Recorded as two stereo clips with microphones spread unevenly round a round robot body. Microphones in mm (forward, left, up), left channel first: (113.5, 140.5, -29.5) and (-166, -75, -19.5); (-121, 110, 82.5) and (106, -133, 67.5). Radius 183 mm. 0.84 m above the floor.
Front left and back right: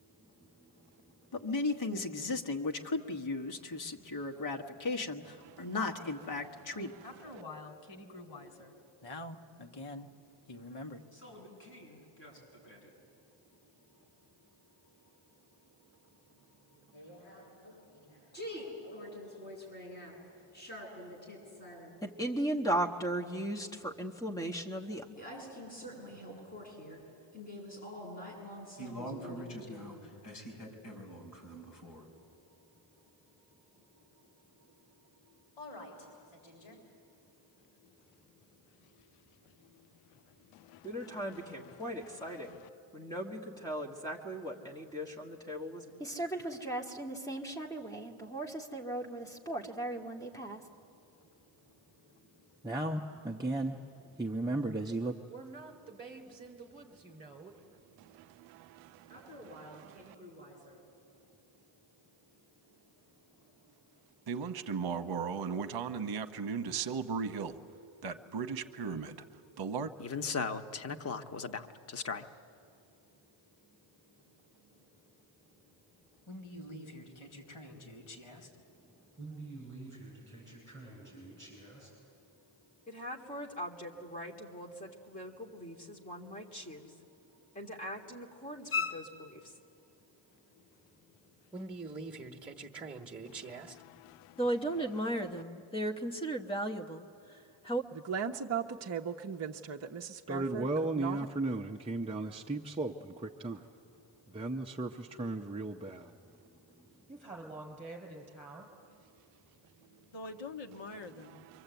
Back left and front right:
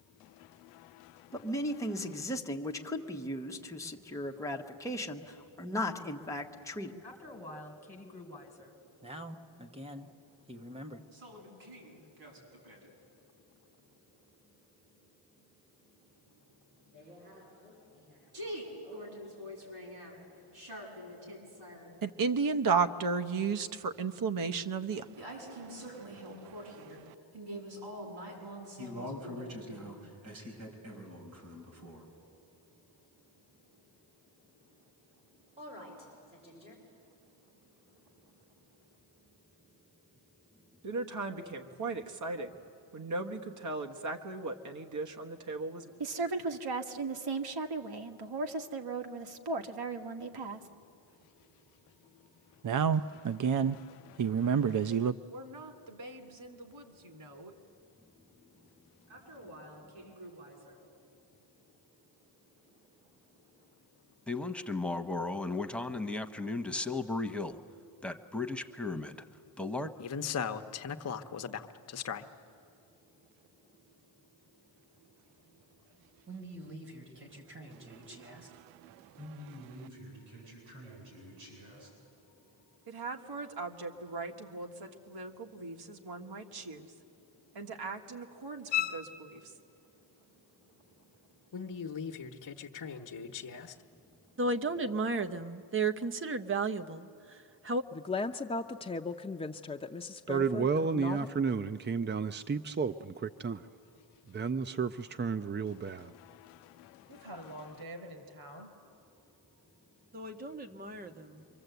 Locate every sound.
1.3 s a man speaking: 50° left, 1.4 m
7.0 s a woman speaking: 50° left, 3 m
9.0 s a man speaking: 25° left, 1.3 m
11.1 s a man speaking: 20° right, 7.5 m
16.9 s a man speaking: 20° left, 10 m
18.3 s a woman speaking: 25° right, 8 m
22.0 s a woman speaking: 40° right, 0.9 m
25.1 s a woman speaking: 30° right, 7.5 m
28.8 s a man speaking: straight ahead, 5.5 m
35.6 s a woman speaking: 25° left, 4 m
40.8 s a woman speaking: 40° right, 1.4 m
46.0 s a woman speaking: 45° right, 1.6 m
52.6 s a man speaking: 65° right, 0.5 m
55.3 s a woman speaking: 70° right, 3 m
59.1 s a woman speaking: 35° right, 8.5 m
64.3 s a man speaking: 140° right, 1.0 m
70.0 s a man speaking: 85° left, 1.0 m
76.3 s a man speaking: 10° left, 4 m
79.2 s a man speaking: 45° right, 9 m
82.9 s a woman speaking: 35° right, 1.8 m
88.7 s a violin: 70° left, 1.5 m
91.5 s a man speaking: 145° left, 1.1 m
94.4 s a woman speaking: 30° right, 0.9 m
97.9 s a woman speaking: 160° right, 0.6 m
100.3 s a man speaking: 75° right, 0.5 m
107.1 s a woman speaking: 70° right, 3.5 m
110.1 s a woman speaking: 15° left, 1.2 m